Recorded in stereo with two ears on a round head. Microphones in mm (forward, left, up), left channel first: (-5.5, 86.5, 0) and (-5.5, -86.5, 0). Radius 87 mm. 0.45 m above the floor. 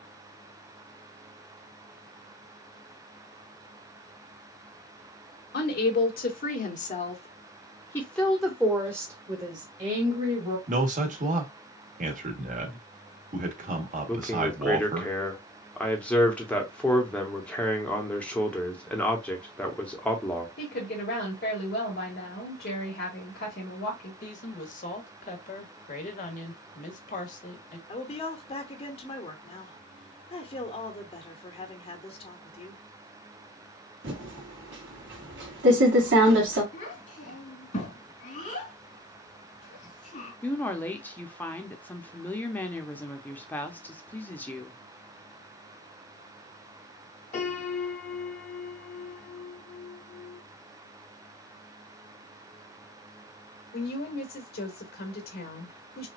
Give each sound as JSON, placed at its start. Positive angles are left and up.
{"t": 5.5, "sound": "a woman speaking", "side_deg": 55, "distance_m": 1.7}
{"t": 10.7, "sound": "a man speaking", "side_deg": -40, "distance_m": 1.4}
{"t": 14.1, "sound": "a man speaking", "side_deg": 10, "distance_m": 0.9}
{"t": 20.6, "sound": "a woman speaking", "side_deg": 50, "distance_m": 1.7}
{"t": 24.2, "sound": "a woman speaking", "side_deg": 40, "distance_m": 1.3}
{"t": 27.9, "sound": "a woman speaking", "side_deg": 30, "distance_m": 1.0}
{"t": 34.0, "sound": "typing on a keyboard", "side_deg": -65, "distance_m": 2.5}
{"t": 36.7, "sound": "a child speaking", "side_deg": 40, "distance_m": 3.0}
{"t": 40.4, "sound": "a woman speaking", "side_deg": 10, "distance_m": 0.7}
{"t": 47.3, "sound": "a piano", "side_deg": 40, "distance_m": 2.0}
{"t": 53.7, "sound": "a woman speaking", "side_deg": 55, "distance_m": 1.5}